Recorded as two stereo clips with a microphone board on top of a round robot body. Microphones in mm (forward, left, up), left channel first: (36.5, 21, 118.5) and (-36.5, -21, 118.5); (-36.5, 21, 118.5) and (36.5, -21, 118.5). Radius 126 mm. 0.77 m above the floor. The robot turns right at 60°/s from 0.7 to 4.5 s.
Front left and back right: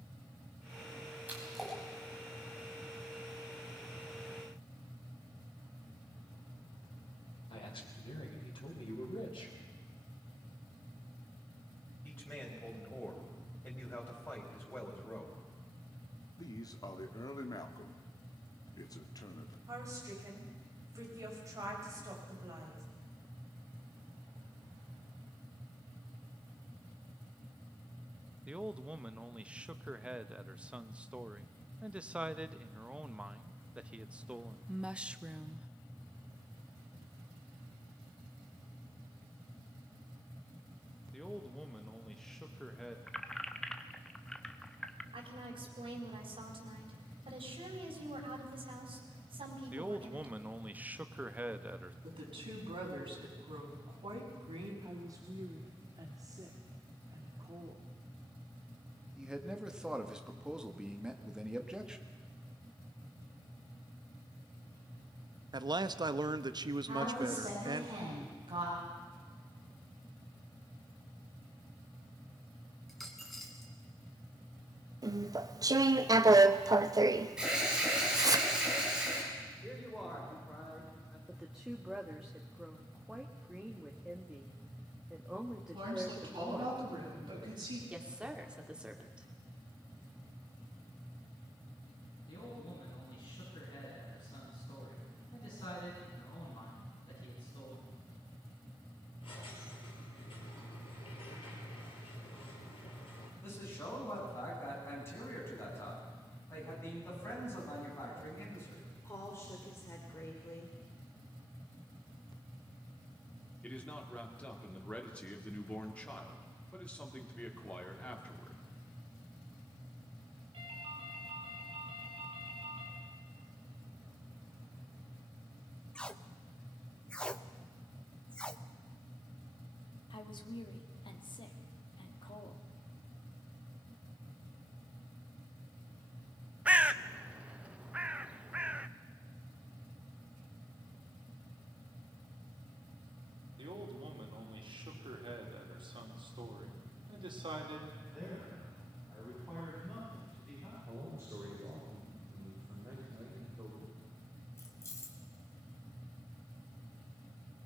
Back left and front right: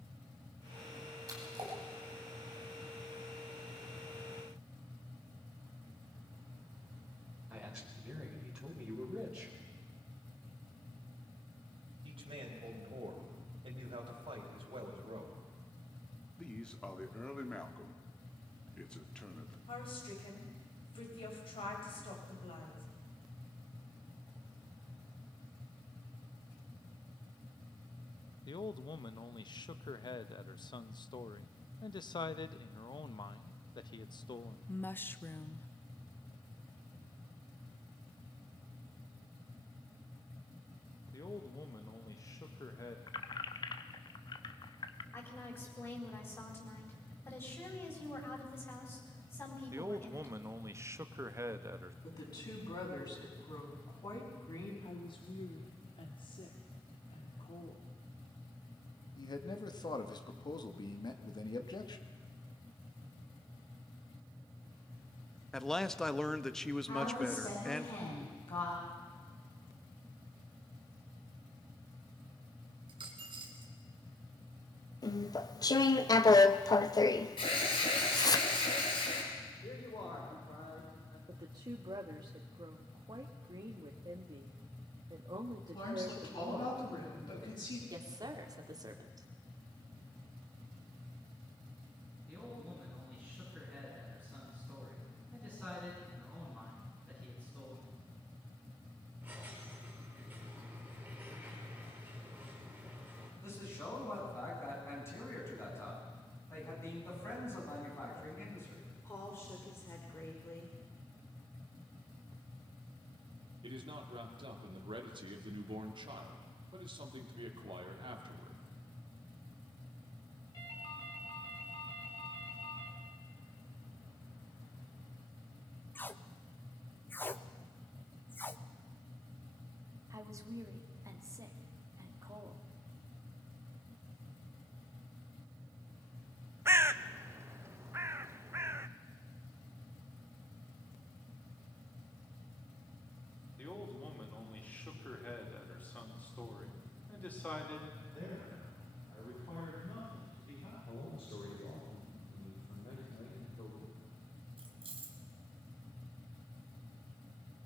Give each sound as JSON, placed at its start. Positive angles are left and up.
{"t": 1.3, "sound": "a splash", "azimuth_deg": -80, "distance_m": 4.5}
{"t": 7.5, "sound": "a man speaking", "azimuth_deg": 50, "distance_m": 4.5}
{"t": 12.0, "sound": "a man speaking", "azimuth_deg": -40, "distance_m": 4.0}
{"t": 16.4, "sound": "a man speaking", "azimuth_deg": 70, "distance_m": 1.7}
{"t": 19.7, "sound": "a woman speaking", "azimuth_deg": 160, "distance_m": 5.5}
{"t": 28.5, "sound": "a man speaking", "azimuth_deg": 135, "distance_m": 0.7}
{"t": 34.7, "sound": "a woman speaking", "azimuth_deg": 150, "distance_m": 0.8}
{"t": 41.1, "sound": "a man speaking", "azimuth_deg": 115, "distance_m": 1.4}
{"t": 43.1, "sound": "keys jangling", "azimuth_deg": 115, "distance_m": 0.8}
{"t": 45.1, "sound": "a woman speaking", "azimuth_deg": -150, "distance_m": 4.0}
{"t": 49.7, "sound": "a man speaking", "azimuth_deg": -80, "distance_m": 1.2}
{"t": 52.0, "sound": "a woman speaking", "azimuth_deg": -170, "distance_m": 6.0}
{"t": 54.8, "sound": "a woman speaking", "azimuth_deg": 165, "distance_m": 1.8}
{"t": 59.1, "sound": "a man speaking", "azimuth_deg": 130, "distance_m": 1.7}
{"t": 65.5, "sound": "a man speaking", "azimuth_deg": -125, "distance_m": 1.0}
{"t": 66.9, "sound": "a woman speaking", "azimuth_deg": 180, "distance_m": 6.0}
{"t": 72.9, "sound": "a dropped coin", "azimuth_deg": -60, "distance_m": 1.6}
{"t": 75.0, "sound": "chewing", "azimuth_deg": 180, "distance_m": 1.0}
{"t": 77.4, "sound": "an alarm", "azimuth_deg": 130, "distance_m": 4.5}
{"t": 79.6, "sound": "a man speaking", "azimuth_deg": 115, "distance_m": 3.5}
{"t": 81.3, "sound": "a woman speaking", "azimuth_deg": -65, "distance_m": 1.3}
{"t": 85.7, "sound": "a woman speaking", "azimuth_deg": 175, "distance_m": 10.0}
{"t": 87.9, "sound": "a woman speaking", "azimuth_deg": -70, "distance_m": 2.5}
{"t": 92.3, "sound": "a man speaking", "azimuth_deg": 70, "distance_m": 7.5}
{"t": 99.2, "sound": "a squeak", "azimuth_deg": 45, "distance_m": 5.0}
{"t": 103.4, "sound": "a man speaking", "azimuth_deg": 90, "distance_m": 9.0}
{"t": 109.0, "sound": "a woman speaking", "azimuth_deg": 90, "distance_m": 2.5}
{"t": 113.6, "sound": "a man speaking", "azimuth_deg": -45, "distance_m": 2.5}
{"t": 120.5, "sound": "a ringtone", "azimuth_deg": -165, "distance_m": 5.0}
{"t": 126.0, "sound": "tape being pulled", "azimuth_deg": 100, "distance_m": 1.0}
{"t": 130.1, "sound": "a woman speaking", "azimuth_deg": 20, "distance_m": 1.9}
{"t": 136.7, "sound": "a bird", "azimuth_deg": -80, "distance_m": 0.7}
{"t": 143.6, "sound": "a man speaking", "azimuth_deg": -140, "distance_m": 3.5}
{"t": 147.9, "sound": "a man speaking", "azimuth_deg": 115, "distance_m": 7.0}
{"t": 150.8, "sound": "a man speaking", "azimuth_deg": 150, "distance_m": 5.0}
{"t": 154.6, "sound": "keys jangling", "azimuth_deg": -30, "distance_m": 2.0}